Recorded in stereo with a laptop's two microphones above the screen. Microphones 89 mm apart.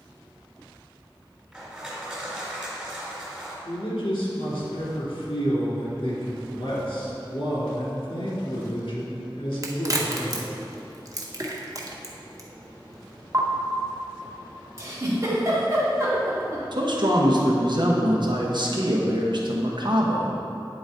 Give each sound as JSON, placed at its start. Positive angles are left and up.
{"t": 1.5, "sound": "crushing", "side_deg": -10, "distance_m": 1.5}
{"t": 3.6, "sound": "a man speaking", "side_deg": 70, "distance_m": 2.0}
{"t": 9.6, "sound": "a crack", "side_deg": -40, "distance_m": 0.7}
{"t": 14.8, "sound": "a giggle", "side_deg": -35, "distance_m": 2.5}
{"t": 16.7, "sound": "a man speaking", "side_deg": -55, "distance_m": 1.0}